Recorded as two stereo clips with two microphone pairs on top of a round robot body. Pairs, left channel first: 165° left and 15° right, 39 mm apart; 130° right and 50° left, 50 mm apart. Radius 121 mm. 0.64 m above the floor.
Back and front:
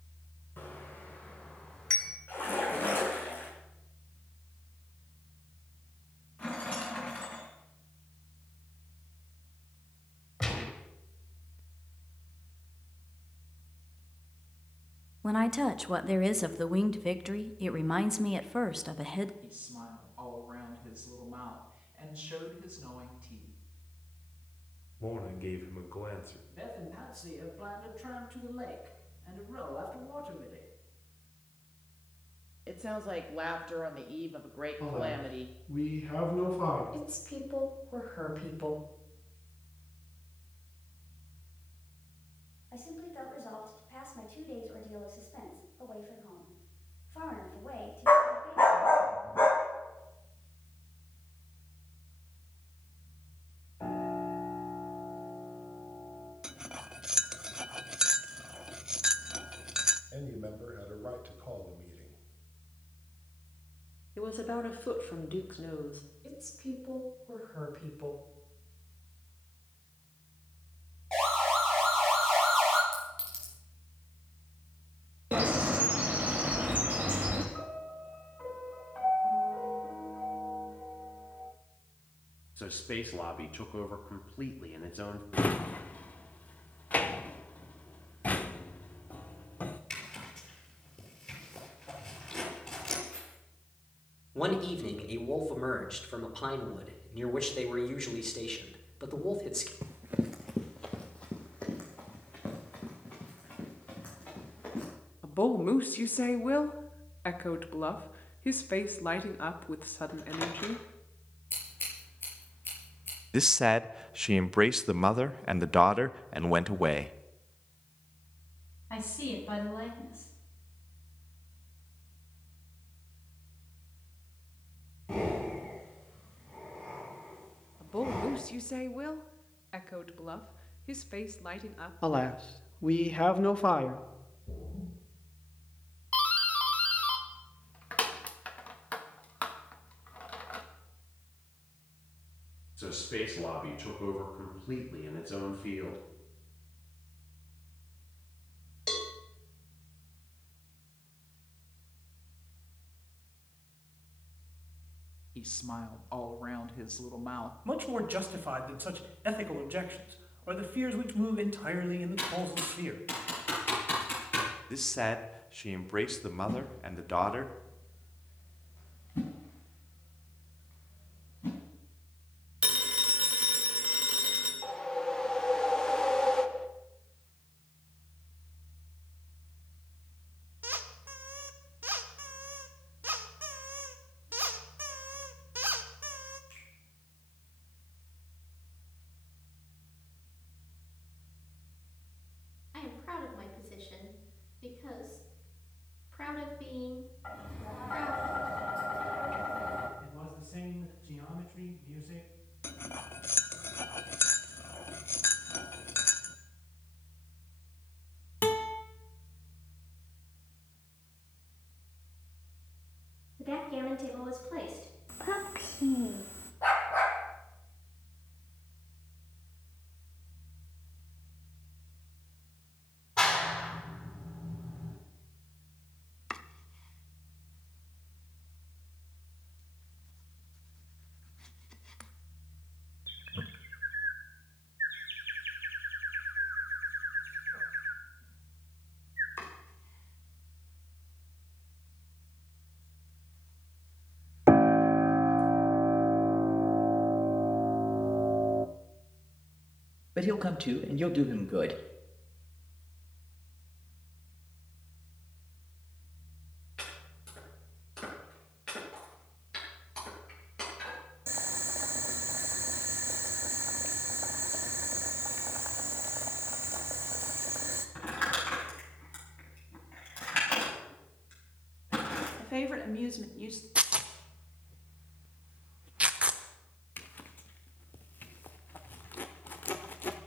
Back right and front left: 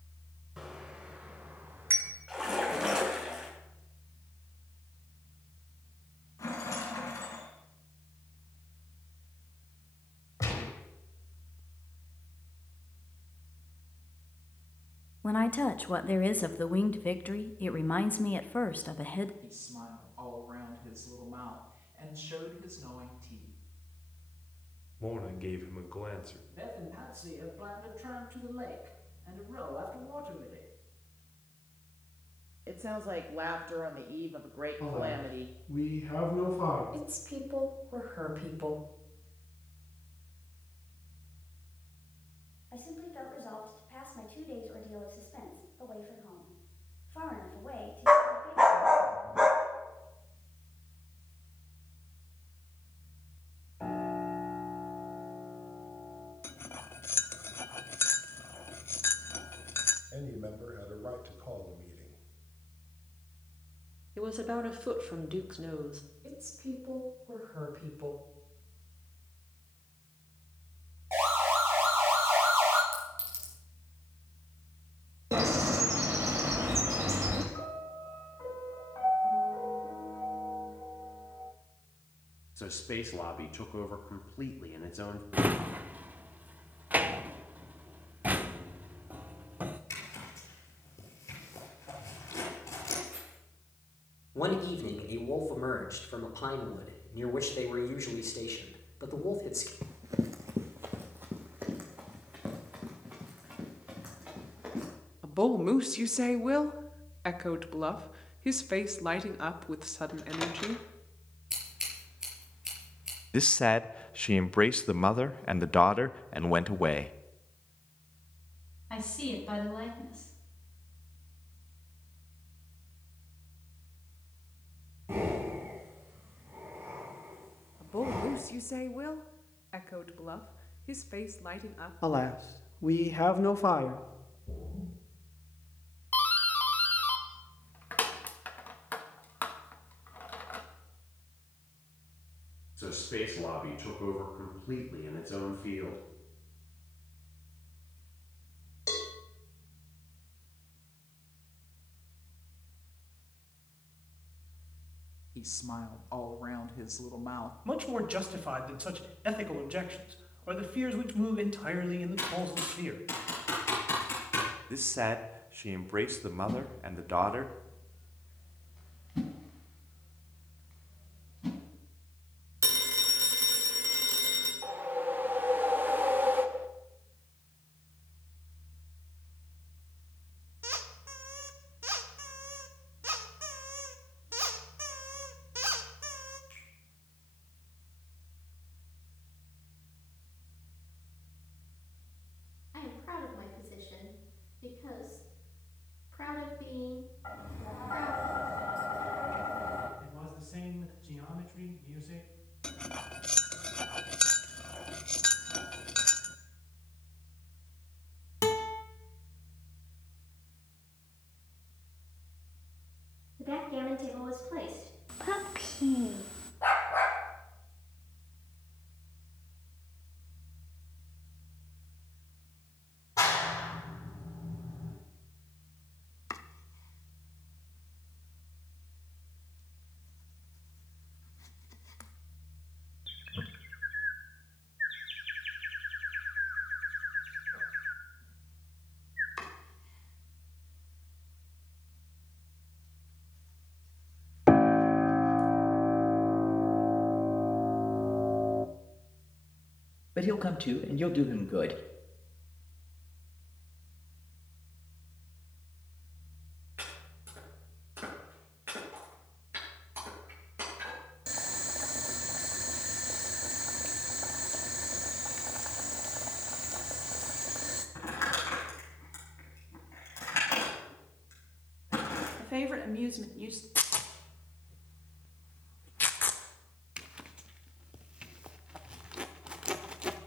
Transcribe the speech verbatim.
When I touch what there is of the winged victory, it reminds me at first of a head. He smiled all around his little mouth and showed his knowing teeth. Mona gave him a glance. Beth and Patsy have planned a tramp to the lake and a row after water lily. It sounds like laughter on the eve of a great oh, calamity. We have no fire. It's people or her people. I simply felt resolved to pass my two days ordeal of suspense away from home. Far enough away to... Any member had a right to call the meeting. It was about a foot from Duke's nose. It's people or her people. So Space Lobby took over completely in its own... One evening, a wolf emerged from a pine wood near which they were usually stationed, but the wolf had... A bull moose, you say, Will? Echoed Bluff, his face lighting up with sudden energy. This said, she embraced the mother and the daughter and went away. I see it by the likeness. A bull moose, you say, Will? Echoed Bluff, his face lighting up. Alas, we have no fire. So Space Lobby took over completely in its own field. He smiled all around his little mouth. Much more justified than such ethical objections are the fears which move entirely in the causal sphere. This said, she embraced the mother and the daughter. Because proud of being proud. It was the same with geometry, music. The backgammon table was placed. Puppy. But he'll come too, and you'll do him good. A favorite amusement used...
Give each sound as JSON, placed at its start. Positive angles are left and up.
{"t": 0.6, "sound": "a bicycle bell", "azimuth_deg": 130, "distance_m": 2.5}
{"t": 2.3, "sound": "a splash", "azimuth_deg": 125, "distance_m": 5.0}
{"t": 6.4, "sound": "a rattle", "azimuth_deg": -145, "distance_m": 4.5}
{"t": 10.4, "sound": "a gunshot", "azimuth_deg": -125, "distance_m": 5.0}
{"t": 15.2, "sound": "a woman speaking", "azimuth_deg": -85, "distance_m": 1.4}
{"t": 19.4, "sound": "a woman speaking", "azimuth_deg": 45, "distance_m": 5.5}
{"t": 25.0, "sound": "a man speaking", "azimuth_deg": 155, "distance_m": 3.0}
{"t": 26.5, "sound": "a man speaking", "azimuth_deg": 75, "distance_m": 6.5}
{"t": 32.7, "sound": "a woman speaking", "azimuth_deg": 45, "distance_m": 1.5}
{"t": 34.8, "sound": "a man speaking", "azimuth_deg": -160, "distance_m": 6.0}
{"t": 36.9, "sound": "a woman speaking", "azimuth_deg": 95, "distance_m": 4.0}
{"t": 42.7, "sound": "a woman speaking", "azimuth_deg": 175, "distance_m": 5.5}
{"t": 48.1, "sound": "a dog barking", "azimuth_deg": 125, "distance_m": 3.0}
{"t": 53.8, "sound": "a piano", "azimuth_deg": 150, "distance_m": 6.0}
{"t": 56.4, "sound": "cutlery clinking", "azimuth_deg": -90, "distance_m": 0.7}
{"t": 60.1, "sound": "a man speaking", "azimuth_deg": 20, "distance_m": 4.0}
{"t": 64.2, "sound": "a woman speaking", "azimuth_deg": 115, "distance_m": 1.8}
{"t": 66.2, "sound": "a woman speaking", "azimuth_deg": 75, "distance_m": 4.5}
{"t": 71.1, "sound": "a siren", "azimuth_deg": 90, "distance_m": 7.0}
{"t": 72.9, "sound": "a clink", "azimuth_deg": 85, "distance_m": 4.5}
{"t": 75.3, "sound": "a bird", "azimuth_deg": 35, "distance_m": 4.0}
{"t": 77.5, "sound": "a piano", "azimuth_deg": -135, "distance_m": 9.0}
{"t": 82.6, "sound": "a man speaking", "azimuth_deg": -155, "distance_m": 1.6}
{"t": 85.3, "sound": "a drawer", "azimuth_deg": 110, "distance_m": 0.6}
{"t": 89.9, "sound": "a zipper", "azimuth_deg": -135, "distance_m": 6.0}
{"t": 93.0, "sound": "keys jangling", "azimuth_deg": 95, "distance_m": 5.5}
{"t": 94.3, "sound": "a man speaking", "azimuth_deg": -125, "distance_m": 3.0}
{"t": 99.8, "sound": "running footsteps", "azimuth_deg": -25, "distance_m": 0.8}
{"t": 105.2, "sound": "a woman speaking", "azimuth_deg": 125, "distance_m": 1.4}
{"t": 110.1, "sound": "a microwave", "azimuth_deg": 150, "distance_m": 1.8}
{"t": 111.5, "sound": "scissors", "azimuth_deg": 130, "distance_m": 5.0}
{"t": 113.3, "sound": "a man speaking", "azimuth_deg": -65, "distance_m": 0.7}
{"t": 118.9, "sound": "a woman speaking", "azimuth_deg": 155, "distance_m": 7.0}
{"t": 125.1, "sound": "breathing", "azimuth_deg": 95, "distance_m": 3.5}
{"t": 127.8, "sound": "a woman speaking", "azimuth_deg": -130, "distance_m": 1.5}
{"t": 132.0, "sound": "a man speaking", "azimuth_deg": -135, "distance_m": 1.1}
{"t": 134.5, "sound": "a splash", "azimuth_deg": 165, "distance_m": 9.5}
{"t": 136.1, "sound": "a doorbell", "azimuth_deg": -160, "distance_m": 1.7}
{"t": 142.8, "sound": "a man speaking", "azimuth_deg": -170, "distance_m": 9.0}
{"t": 148.9, "sound": "a cowbell", "azimuth_deg": -130, "distance_m": 3.0}
{"t": 155.3, "sound": "a woman speaking", "azimuth_deg": -135, "distance_m": 1.5}
{"t": 157.7, "sound": "a man speaking", "azimuth_deg": -10, "distance_m": 2.5}
{"t": 162.2, "sound": "typing on a keyboard", "azimuth_deg": -165, "distance_m": 8.0}
{"t": 164.7, "sound": "a man speaking", "azimuth_deg": 80, "distance_m": 1.5}
{"t": 166.5, "sound": "a whoosh", "azimuth_deg": 135, "distance_m": 3.5}
{"t": 172.6, "sound": "a phone ringing", "azimuth_deg": 45, "distance_m": 3.0}
{"t": 174.6, "sound": "a whoosh", "azimuth_deg": 85, "distance_m": 1.3}
{"t": 180.6, "sound": "a squeak", "azimuth_deg": 10, "distance_m": 1.3}
{"t": 186.5, "sound": "a finger snap", "azimuth_deg": 170, "distance_m": 8.5}
{"t": 192.7, "sound": "a woman speaking", "azimuth_deg": -140, "distance_m": 6.0}
{"t": 197.2, "sound": "tapping", "azimuth_deg": -145, "distance_m": 7.5}
{"t": 200.0, "sound": "a man speaking", "azimuth_deg": 140, "distance_m": 9.5}
{"t": 202.6, "sound": "cutlery clinking", "azimuth_deg": 155, "distance_m": 0.7}
{"t": 208.4, "sound": "a guitar", "azimuth_deg": -160, "distance_m": 1.0}
{"t": 213.4, "sound": "a woman speaking", "azimuth_deg": 75, "distance_m": 8.0}
{"t": 215.1, "sound": "a child speaking", "azimuth_deg": 150, "distance_m": 1.7}
{"t": 216.6, "sound": "a dog barking", "azimuth_deg": -175, "distance_m": 7.5}
{"t": 223.2, "sound": "a clap", "azimuth_deg": -135, "distance_m": 6.0}
{"t": 226.3, "sound": "chopping", "azimuth_deg": -125, "distance_m": 0.7}
{"t": 233.1, "sound": "a bird", "azimuth_deg": -30, "distance_m": 0.6}
{"t": 239.4, "sound": "chopping", "azimuth_deg": 145, "distance_m": 3.5}
{"t": 244.5, "sound": "a piano", "azimuth_deg": -30, "distance_m": 0.6}
{"t": 250.2, "sound": "a man speaking", "azimuth_deg": -70, "distance_m": 1.6}
{"t": 256.8, "sound": "chopping", "azimuth_deg": 90, "distance_m": 9.5}
{"t": 261.3, "sound": "boiling", "azimuth_deg": -25, "distance_m": 1.4}
{"t": 267.9, "sound": "crumpling", "azimuth_deg": -155, "distance_m": 7.0}
{"t": 272.4, "sound": "a woman speaking", "azimuth_deg": 100, "distance_m": 2.5}
{"t": 273.8, "sound": "tearing paper", "azimuth_deg": -75, "distance_m": 0.9}
{"t": 277.0, "sound": "a zipper", "azimuth_deg": 120, "distance_m": 0.9}